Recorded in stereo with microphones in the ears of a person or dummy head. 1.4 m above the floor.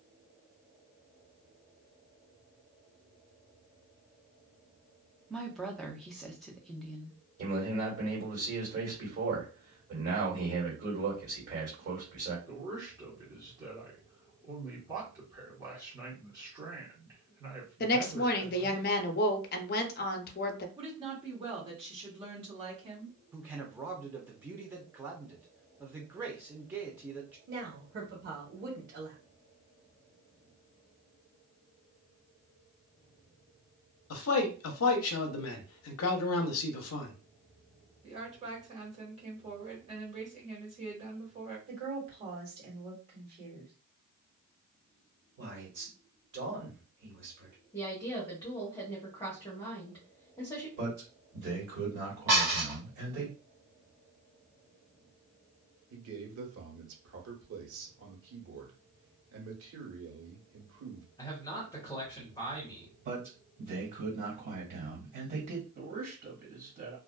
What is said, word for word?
My brother, he says to the Indian. England had not been able to see his face before, but now he had a good look as he passed close beside. The worst of it is that I only bought the pair last night in the Strand, and I have The next never morning the ever. young man awoke and went on toward the Would it not be well that she should learn to like him? Who can have robbed it of the beauty that gladdened it, of the grace and gaiety that... Now her papa wouldn't allow. A fight, a fight, shouted the men, and crowded around to see the fun. The Archblack Samson came forward and embracing him as he had done before. The girl paused and looked confused. Why, it's Dawn, he whispered. The idea of a duel had never crossed her mind, and so she... But they could not quiet down, and they... He gave the thumb its proper place on the keyboard, and materially improved. I have not the collection by me. But they could not quiet down, and they did. The worst of it is that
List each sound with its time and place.
5.3 s a woman speaking: centre (ahead or behind), 0.5 m
7.4 s a man speaking: 50° right (ahead or behind), 1.6 m
12.5 s a man speaking: 25° right (ahead or behind), 1.1 m
17.8 s a woman speaking: 45° left (ahead or behind), 0.6 m
20.8 s a woman speaking: 30° right (ahead or behind), 1.0 m
23.3 s a man speaking: 15° right (ahead or behind), 0.6 m
27.5 s a woman speaking: 55° right (ahead or behind), 0.9 m
34.1 s a man speaking: 70° left (ahead or behind), 0.6 m
38.0 s a woman speaking: 35° right (ahead or behind), 1.3 m
41.7 s a woman speaking: 45° right (ahead or behind), 1.6 m
45.4 s a man speaking: 55° right (ahead or behind), 1.6 m
47.7 s a woman speaking: 20° left (ahead or behind), 0.8 m
50.8 s a man speaking: 55° right (ahead or behind), 1.5 m
52.3 s dishes clattering: 20° right (ahead or behind), 0.8 m
55.9 s a man speaking: 75° right (ahead or behind), 1.2 m
61.2 s a man speaking: 20° left (ahead or behind), 1.5 m
63.0 s a man speaking: 50° right (ahead or behind), 1.7 m
65.8 s a man speaking: 50° right (ahead or behind), 1.8 m